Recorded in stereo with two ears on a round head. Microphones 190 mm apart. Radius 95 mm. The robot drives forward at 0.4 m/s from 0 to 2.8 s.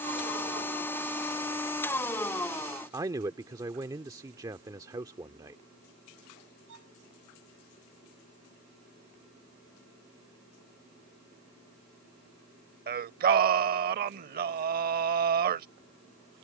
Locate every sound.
2.9 s a man speaking: 15° right (ahead or behind)
6.7 s a violin: 60° right (ahead or behind)
12.9 s singing: 45° right (ahead or behind)